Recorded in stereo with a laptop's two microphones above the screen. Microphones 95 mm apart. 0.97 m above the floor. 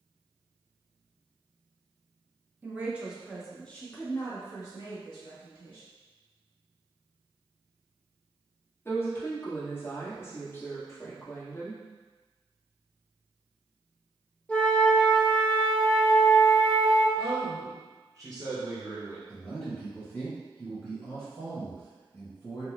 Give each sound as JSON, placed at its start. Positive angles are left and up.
{"t": 2.6, "sound": "a woman speaking", "side_deg": -20, "distance_m": 1.1}
{"t": 8.8, "sound": "a woman speaking", "side_deg": 25, "distance_m": 1.3}
{"t": 14.5, "sound": "a flute", "side_deg": 10, "distance_m": 0.6}
{"t": 17.2, "sound": "a man speaking", "side_deg": -35, "distance_m": 1.0}
{"t": 19.3, "sound": "a man speaking", "side_deg": 10, "distance_m": 1.3}